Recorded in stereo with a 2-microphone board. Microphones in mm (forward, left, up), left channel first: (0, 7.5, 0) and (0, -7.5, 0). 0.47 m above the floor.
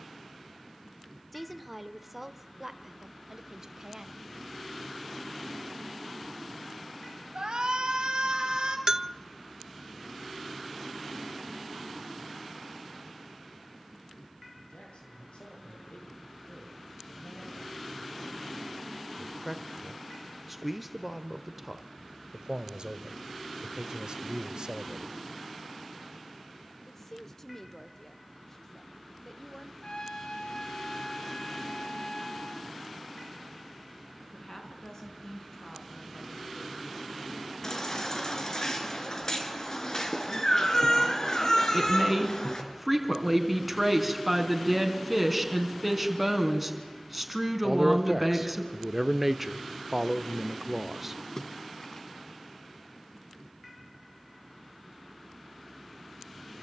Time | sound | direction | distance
1.3 | a woman speaking | 5° left (ahead or behind) | 1.4 m
7.3 | a shout | 60° right (ahead or behind) | 2.5 m
8.9 | a bell | 40° right (ahead or behind) | 0.6 m
14.7 | a man speaking | 85° left | 9 m
19.2 | a man speaking | 10° right (ahead or behind) | 1.2 m
22.3 | a man speaking | 60° right (ahead or behind) | 1.8 m
26.9 | a woman speaking | 20° left (ahead or behind) | 1.3 m
29.8 | a trumpet | 75° left (ahead or behind) | 5 m
34.3 | a woman speaking | 30° left (ahead or behind) | 5 m
37.6 | a baby crying | 35° left (ahead or behind) | 3.5 m
41.7 | a woman speaking | 5° right (ahead or behind) | 4 m
47.6 | a man speaking | 15° right (ahead or behind) | 1.0 m
51.4 | a splash | 35° left (ahead or behind) | 0.8 m